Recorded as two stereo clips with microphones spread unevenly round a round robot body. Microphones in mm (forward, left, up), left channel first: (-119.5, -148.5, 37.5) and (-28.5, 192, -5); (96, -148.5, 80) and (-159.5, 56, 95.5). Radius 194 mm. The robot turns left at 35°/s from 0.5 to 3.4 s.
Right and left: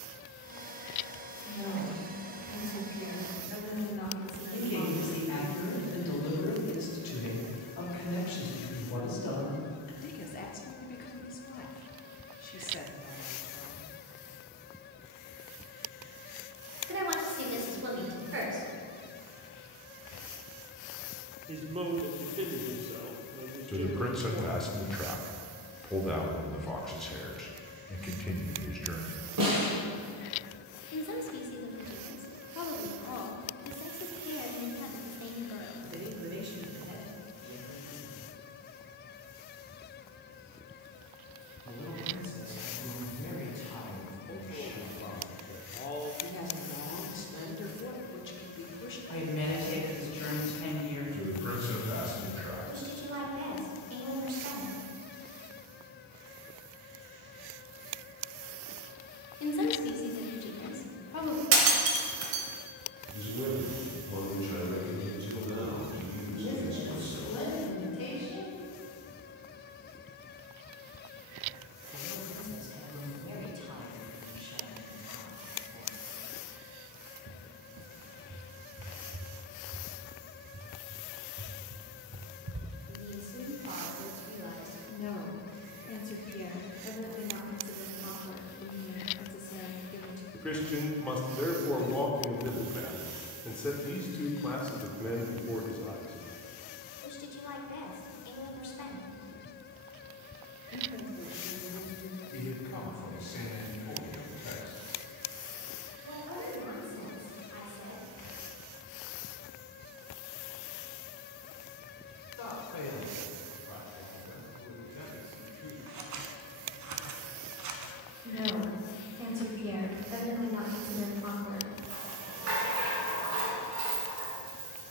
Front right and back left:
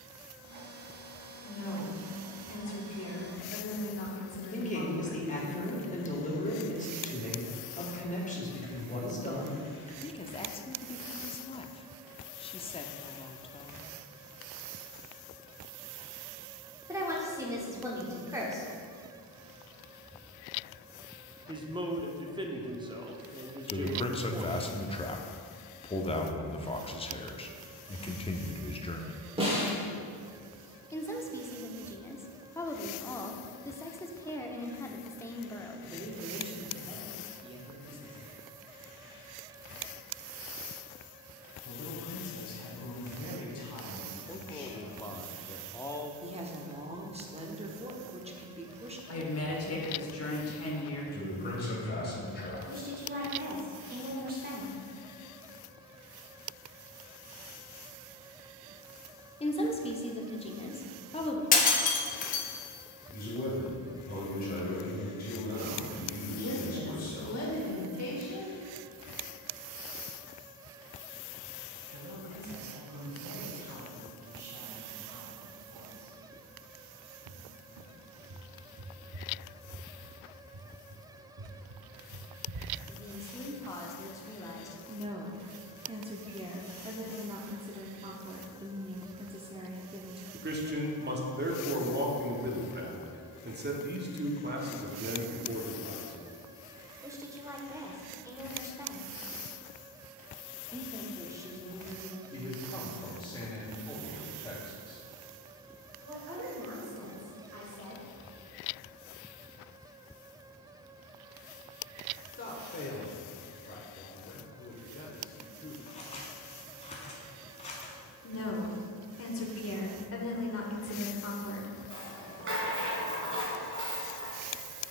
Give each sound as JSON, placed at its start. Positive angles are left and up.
{"t": 1.4, "sound": "a woman speaking", "azimuth_deg": -15, "distance_m": 2.0}
{"t": 4.5, "sound": "a man speaking", "azimuth_deg": -100, "distance_m": 2.0}
{"t": 10.0, "sound": "a woman speaking", "azimuth_deg": -70, "distance_m": 0.7}
{"t": 16.9, "sound": "a woman speaking", "azimuth_deg": 65, "distance_m": 1.4}
{"t": 21.5, "sound": "a man speaking", "azimuth_deg": 80, "distance_m": 0.8}
{"t": 23.7, "sound": "a man speaking", "azimuth_deg": 0, "distance_m": 0.8}
{"t": 29.4, "sound": "a snare drum", "azimuth_deg": 70, "distance_m": 2.5}
{"t": 30.9, "sound": "a woman speaking", "azimuth_deg": -110, "distance_m": 1.0}
{"t": 35.8, "sound": "a man speaking", "azimuth_deg": 75, "distance_m": 1.5}
{"t": 41.6, "sound": "a man speaking", "azimuth_deg": -20, "distance_m": 3.0}
{"t": 44.3, "sound": "a man speaking", "azimuth_deg": -95, "distance_m": 0.8}
{"t": 46.2, "sound": "a woman speaking", "azimuth_deg": -155, "distance_m": 1.1}
{"t": 49.1, "sound": "a woman speaking", "azimuth_deg": -55, "distance_m": 2.0}
{"t": 51.1, "sound": "a man speaking", "azimuth_deg": 20, "distance_m": 3.0}
{"t": 52.7, "sound": "a woman speaking", "azimuth_deg": 85, "distance_m": 1.7}
{"t": 59.4, "sound": "a woman speaking", "azimuth_deg": -100, "distance_m": 1.1}
{"t": 61.5, "sound": "breaking glass", "azimuth_deg": 25, "distance_m": 0.9}
{"t": 63.1, "sound": "a man speaking", "azimuth_deg": 20, "distance_m": 2.0}
{"t": 66.3, "sound": "a woman speaking", "azimuth_deg": -55, "distance_m": 1.7}
{"t": 71.9, "sound": "a man speaking", "azimuth_deg": 150, "distance_m": 3.0}
{"t": 77.3, "sound": "a cupboard door", "azimuth_deg": 130, "distance_m": 0.7}
{"t": 82.9, "sound": "a woman speaking", "azimuth_deg": 30, "distance_m": 1.2}
{"t": 84.9, "sound": "a woman speaking", "azimuth_deg": -160, "distance_m": 0.9}
{"t": 90.3, "sound": "a man speaking", "azimuth_deg": 160, "distance_m": 1.3}
{"t": 97.0, "sound": "a woman speaking", "azimuth_deg": -140, "distance_m": 1.4}
{"t": 100.7, "sound": "a woman speaking", "azimuth_deg": -140, "distance_m": 1.4}
{"t": 102.3, "sound": "a man speaking", "azimuth_deg": -115, "distance_m": 2.0}
{"t": 106.0, "sound": "a woman speaking", "azimuth_deg": 100, "distance_m": 2.5}
{"t": 112.4, "sound": "a man speaking", "azimuth_deg": -85, "distance_m": 1.4}
{"t": 115.9, "sound": "scissors", "azimuth_deg": 35, "distance_m": 0.6}
{"t": 118.2, "sound": "a woman speaking", "azimuth_deg": 0, "distance_m": 1.4}
{"t": 121.9, "sound": "a rattle", "azimuth_deg": 85, "distance_m": 2.0}